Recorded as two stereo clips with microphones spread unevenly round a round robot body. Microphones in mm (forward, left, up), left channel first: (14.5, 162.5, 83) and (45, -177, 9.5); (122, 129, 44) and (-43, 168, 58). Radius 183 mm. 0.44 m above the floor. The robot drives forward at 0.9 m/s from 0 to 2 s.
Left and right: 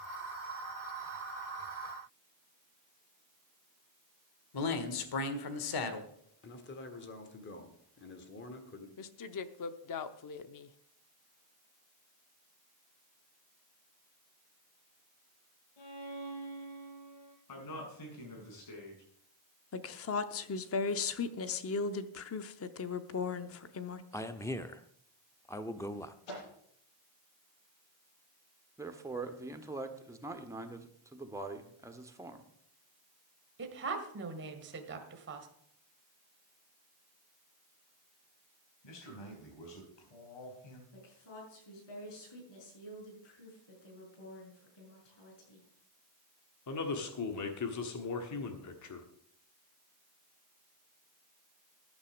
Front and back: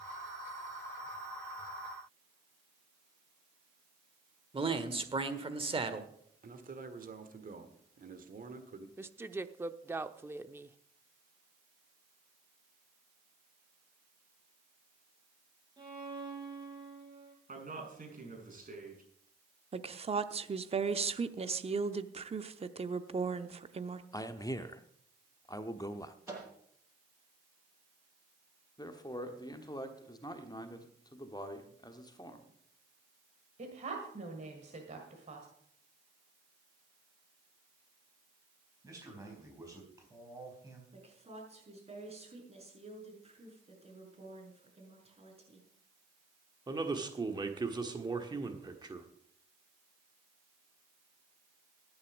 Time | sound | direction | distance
4.5 | a man speaking | 110° left | 1.6 m
6.4 | a man speaking | 155° left | 1.6 m
9.0 | a woman speaking | 90° left | 0.9 m
15.8 | a violin | 100° left | 8 m
17.5 | a man speaking | 130° left | 6.5 m
19.7 | a woman speaking | 135° left | 0.8 m
24.1 | a man speaking | 5° right | 0.9 m
26.3 | a microwave | 90° left | 10 m
28.8 | a man speaking | 40° right | 1.3 m
33.6 | a woman speaking | 135° right | 1.8 m
38.8 | a man speaking | 95° left | 4.5 m
40.9 | a woman speaking | 115° left | 6.5 m
46.7 | a man speaking | 110° left | 1.6 m